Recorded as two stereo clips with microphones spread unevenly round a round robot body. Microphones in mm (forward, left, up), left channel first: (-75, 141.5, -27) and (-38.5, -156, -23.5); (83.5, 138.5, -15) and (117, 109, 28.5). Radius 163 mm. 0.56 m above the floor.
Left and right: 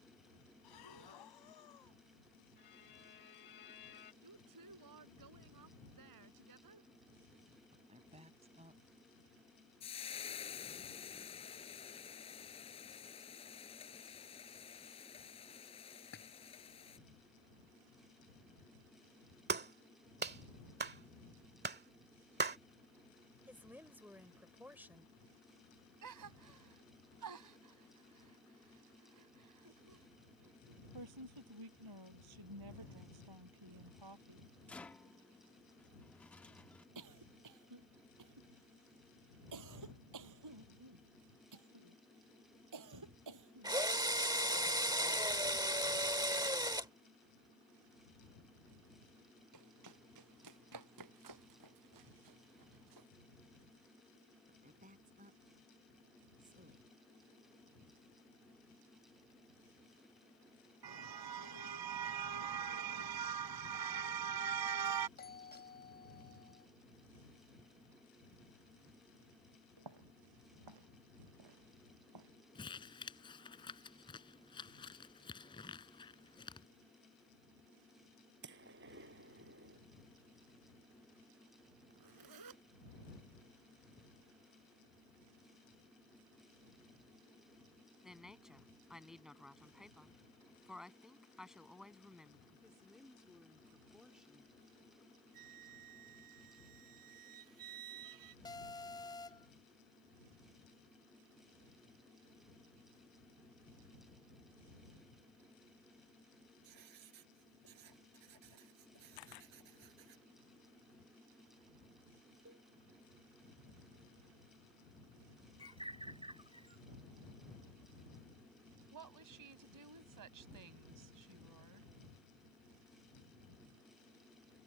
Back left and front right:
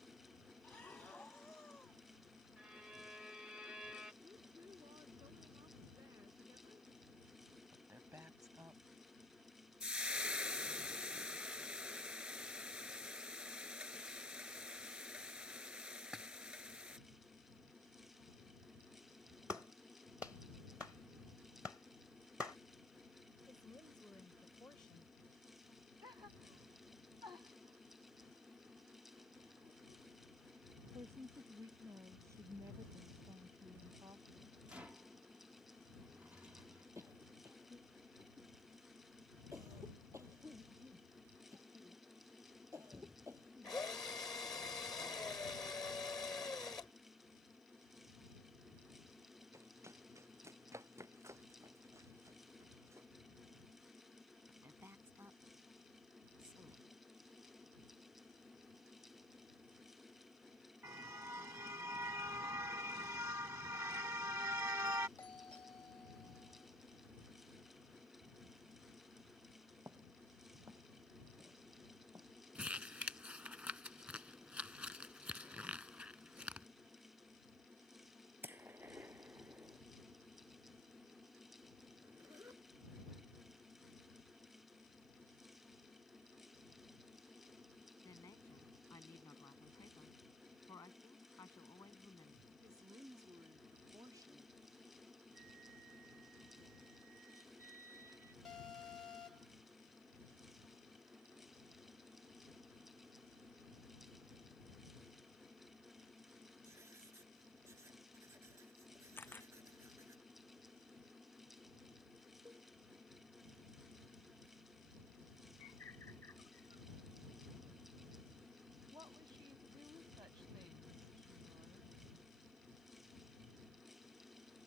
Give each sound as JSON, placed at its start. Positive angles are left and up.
{"t": 0.6, "sound": "breathing", "azimuth_deg": 85}
{"t": 2.6, "sound": "a violin", "azimuth_deg": 35}
{"t": 4.2, "sound": "a woman speaking", "azimuth_deg": -95}
{"t": 7.7, "sound": "a woman speaking", "azimuth_deg": -10}
{"t": 9.8, "sound": "frying", "azimuth_deg": 25}
{"t": 16.0, "sound": "a splash", "azimuth_deg": 35}
{"t": 19.5, "sound": "a clap", "azimuth_deg": -140}
{"t": 23.5, "sound": "a woman speaking", "azimuth_deg": -165}
{"t": 26.0, "sound": "a gasp", "azimuth_deg": -100}
{"t": 30.9, "sound": "a woman speaking", "azimuth_deg": -80}
{"t": 34.7, "sound": "a rattle", "azimuth_deg": 180}
{"t": 37.0, "sound": "a cough", "azimuth_deg": -105}
{"t": 43.6, "sound": "a drill", "azimuth_deg": -160}
{"t": 49.5, "sound": "running footsteps", "azimuth_deg": -45}
{"t": 54.5, "sound": "a woman speaking", "azimuth_deg": -15}
{"t": 60.8, "sound": "a car horn", "azimuth_deg": -55}
{"t": 65.2, "sound": "a doorbell", "azimuth_deg": 155}
{"t": 69.8, "sound": "footsteps", "azimuth_deg": -70}
{"t": 72.5, "sound": "crumpling", "azimuth_deg": 20}
{"t": 78.4, "sound": "a gunshot", "azimuth_deg": -25}
{"t": 81.9, "sound": "a zipper", "azimuth_deg": -90}
{"t": 88.0, "sound": "a woman speaking", "azimuth_deg": -170}
{"t": 92.6, "sound": "a woman speaking", "azimuth_deg": 5}
{"t": 95.3, "sound": "a flute", "azimuth_deg": -95}
{"t": 98.5, "sound": "an alarm", "azimuth_deg": 170}
{"t": 106.6, "sound": "writing", "azimuth_deg": -50}
{"t": 109.2, "sound": "a camera shutter", "azimuth_deg": 95}
{"t": 112.5, "sound": "a cowbell", "azimuth_deg": -25}
{"t": 115.6, "sound": "a bird", "azimuth_deg": -155}
{"t": 118.9, "sound": "a woman speaking", "azimuth_deg": -105}